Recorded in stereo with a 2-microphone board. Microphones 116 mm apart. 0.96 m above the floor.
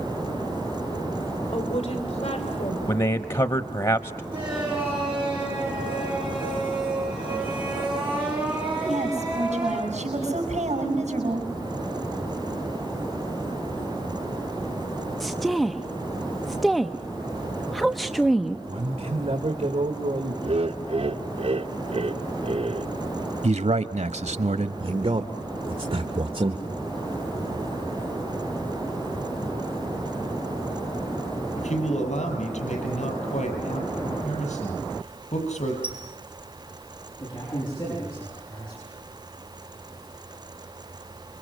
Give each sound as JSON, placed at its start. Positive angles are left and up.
{"t": 1.5, "sound": "a woman speaking", "side_deg": 70, "distance_m": 6.0}
{"t": 2.9, "sound": "a man speaking", "side_deg": 40, "distance_m": 0.9}
{"t": 4.3, "sound": "a shout", "side_deg": -15, "distance_m": 9.5}
{"t": 8.7, "sound": "a woman speaking", "side_deg": -75, "distance_m": 6.0}
{"t": 15.2, "sound": "a woman speaking", "side_deg": 0, "distance_m": 0.8}
{"t": 18.7, "sound": "a man speaking", "side_deg": -65, "distance_m": 1.9}
{"t": 20.4, "sound": "laughter", "side_deg": -60, "distance_m": 1.4}
{"t": 23.4, "sound": "a man speaking", "side_deg": -75, "distance_m": 1.2}
{"t": 24.8, "sound": "a man speaking", "side_deg": -55, "distance_m": 1.6}
{"t": 31.6, "sound": "a man speaking", "side_deg": 85, "distance_m": 8.5}
{"t": 35.8, "sound": "a squeak", "side_deg": 70, "distance_m": 6.0}
{"t": 37.2, "sound": "a man speaking", "side_deg": 40, "distance_m": 9.0}